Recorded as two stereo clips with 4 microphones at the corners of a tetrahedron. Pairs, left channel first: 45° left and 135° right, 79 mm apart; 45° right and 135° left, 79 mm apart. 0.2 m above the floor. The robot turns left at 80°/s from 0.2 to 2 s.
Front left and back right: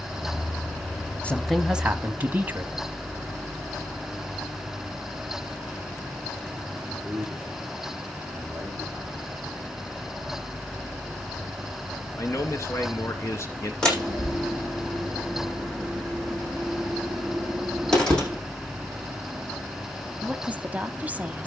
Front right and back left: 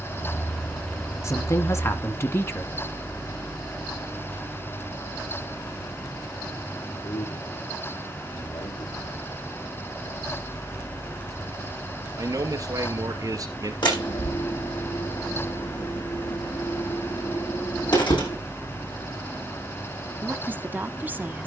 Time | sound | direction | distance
1.2 | a woman speaking | 20° right | 1.3 m
7.0 | a man speaking | 50° right | 5 m
12.2 | a man speaking | 95° left | 2.5 m
13.8 | a door slam | 35° right | 9.5 m
20.2 | a woman speaking | 175° left | 1.2 m